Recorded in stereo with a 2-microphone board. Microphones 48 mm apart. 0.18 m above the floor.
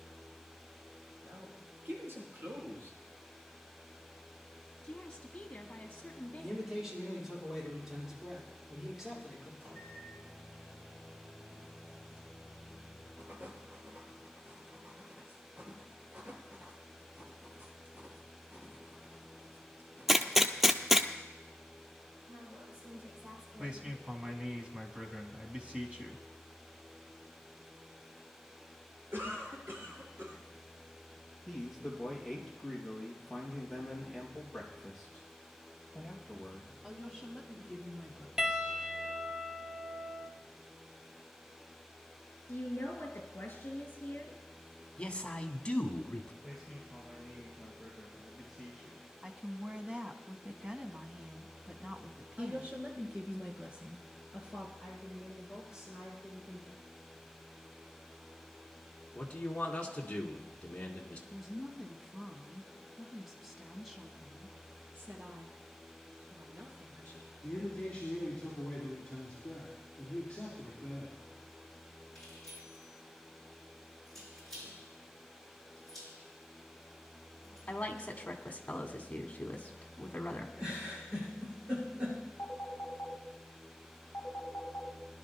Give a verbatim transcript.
Now, give me some clues. He has to be there by a certain date. The invitation nearly took away the lieutenant's breath. When he accepted it, Place me upon my knees, my brethren, I beseech you. These the boy ate greedily, finding them an ample breakfast. But afterward, Alyosha, let me give you my brother. Do you know what the question is here? Yes, I do. Place me upon my knees, my brethren, I beseech you. I can wear that with a gun in my hand, but not with a pin. Alyosha, let me give you my blessing. A father, I've been reading books and I've been thinking. What do you want us to do? Demanded Mister There's nothing from, nothing substantial. Said I. Well, nothing. The invitation really took away the lieutenant's breath, but he accepted it gladly. I like such reckless fellows as you, she was with her brother.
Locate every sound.
1.2 s a man speaking: 60° right (ahead or behind), 5 m
4.8 s a woman speaking: 20° left (ahead or behind), 1.1 m
6.4 s a man speaking: 10° right (ahead or behind), 5.5 m
9.6 s a microwave: 50° right (ahead or behind), 4 m
13.2 s writing: 40° right (ahead or behind), 2.5 m
20.1 s a gunshot: 5° right (ahead or behind), 0.7 m
22.3 s a woman speaking: 35° right (ahead or behind), 7.5 m
23.6 s a man speaking: 20° right (ahead or behind), 1.1 m
29.1 s a cough: 60° right (ahead or behind), 4 m
31.5 s a man speaking: 5° right (ahead or behind), 3.5 m
36.8 s a woman speaking: 15° right (ahead or behind), 1.3 m
38.4 s a piano: 15° right (ahead or behind), 0.8 m
42.5 s a woman speaking: 50° left (ahead or behind), 3 m
45.0 s a man speaking: 20° left (ahead or behind), 1.1 m
46.4 s a man speaking: centre (ahead or behind), 2.5 m
49.2 s a woman speaking: 25° right (ahead or behind), 1.1 m
52.4 s a woman speaking: 25° right (ahead or behind), 2.5 m
54.8 s a woman speaking: 15° right (ahead or behind), 8 m
59.1 s a man speaking: 25° left (ahead or behind), 2 m
61.3 s a woman speaking: 5° right (ahead or behind), 1.3 m
64.9 s a woman speaking: 60° right (ahead or behind), 3.5 m
67.4 s a man speaking: 20° left (ahead or behind), 3 m
72.2 s keys jangling: 5° left (ahead or behind), 6 m
77.7 s a woman speaking: 30° left (ahead or behind), 1.1 m
80.6 s a giggle: 20° right (ahead or behind), 7.5 m
82.4 s a phone ringing: 45° left (ahead or behind), 3.5 m